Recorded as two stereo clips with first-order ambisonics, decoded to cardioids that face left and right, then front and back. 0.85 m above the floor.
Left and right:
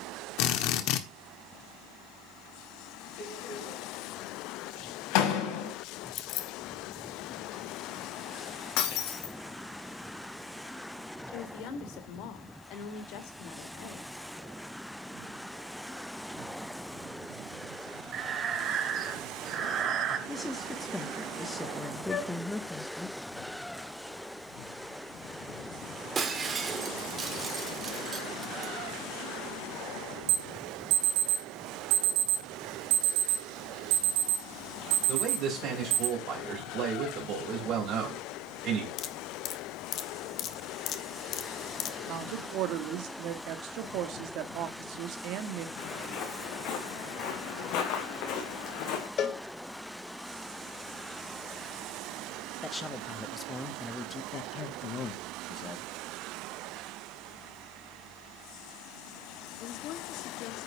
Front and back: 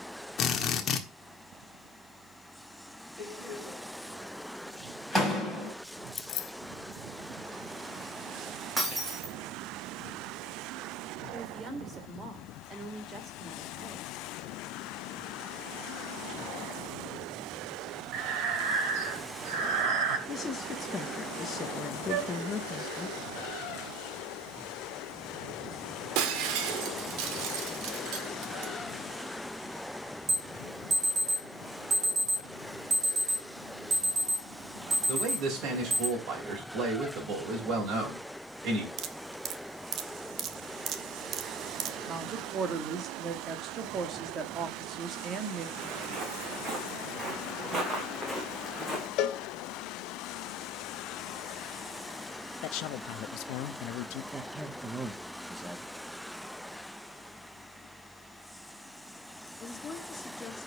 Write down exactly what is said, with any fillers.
The youngest of them all, and only just come out of place. Missus Fitzpatrick was sitting there, big from her husband. The way the Spanish bullfighters play with the bull is well known. Any The orderlies led extra horses that officers and men. That shuttle pilot was found in a deep left head of the moon. Who's that? I was going to suggest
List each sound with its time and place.
0.4 s a drill: 60° left, 1.3 m
3.2 s a door slam: 95° left, 4 m
6.2 s keys jangling: 45° left, 0.8 m
8.8 s breaking glass: 105° left, 3 m
11.3 s a woman speaking: 110° left, 2.5 m
18.1 s breathing: 145° right, 2 m
20.3 s a woman speaking: 15° left, 0.9 m
22.1 s a flute: 155° left, 0.9 m
26.1 s breaking glass: 155° right, 1.6 m
30.3 s an alarm: 105° right, 3 m
35.1 s a man speaking: 130° right, 3.5 m
39.0 s dripping: 135° left, 1.0 m
42.1 s a woman speaking: 125° right, 1.7 m
45.8 s footsteps: 130° left, 4 m; by 49.1 s 95° left, 3.5 m
49.2 s a cowbell: 35° left, 1.6 m
52.6 s a man speaking: 10° left, 0.7 m
54.3 s a man speaking: 110° left, 0.9 m
59.6 s a woman speaking: 70° left, 1.5 m